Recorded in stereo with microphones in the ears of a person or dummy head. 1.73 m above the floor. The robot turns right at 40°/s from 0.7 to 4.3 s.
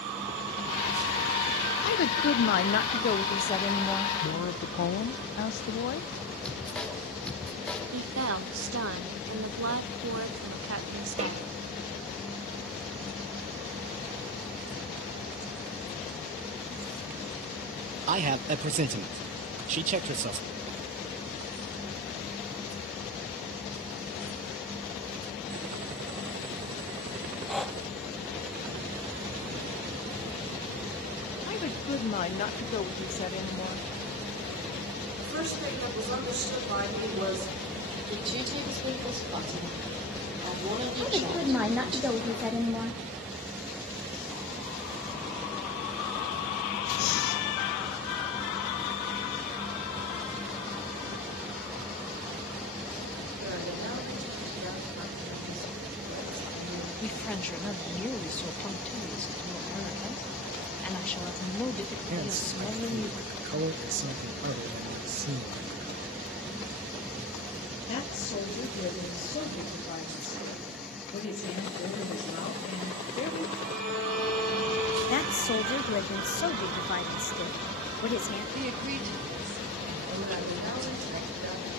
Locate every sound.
1.8 s a woman speaking: 85° left, 0.9 m; by 4.2 s 175° left, 0.9 m
4.2 s a woman speaking: 60° left (ahead or behind), 0.5 m
6.5 s a man speaking: 10° left (ahead or behind), 2 m
7.9 s a woman speaking: 85° right, 1.4 m
11.2 s a snare drum: 35° right (ahead or behind), 4 m
18.1 s a man speaking: 45° right (ahead or behind), 0.7 m
27.5 s breathing: centre (ahead or behind), 1.1 m
31.5 s a woman speaking: 40° left (ahead or behind), 1.1 m
35.2 s a woman speaking: 60° right (ahead or behind), 6.5 m
38.1 s a woman speaking: 30° right (ahead or behind), 6 m
41.0 s a woman speaking: 10° right (ahead or behind), 3 m
47.0 s breathing: 65° left (ahead or behind), 2.5 m
53.4 s a woman speaking: 70° right (ahead or behind), 7 m
57.0 s a woman speaking: 5° left (ahead or behind), 2.5 m
62.1 s a man speaking: 50° right (ahead or behind), 1.5 m
67.9 s a woman speaking: 40° left (ahead or behind), 4 m
73.5 s a violin: 40° right (ahead or behind), 10 m
75.1 s a woman speaking: 55° left (ahead or behind), 1.0 m
78.5 s a woman speaking: 50° right (ahead or behind), 2.5 m
80.2 s a woman speaking: 80° right, 7.5 m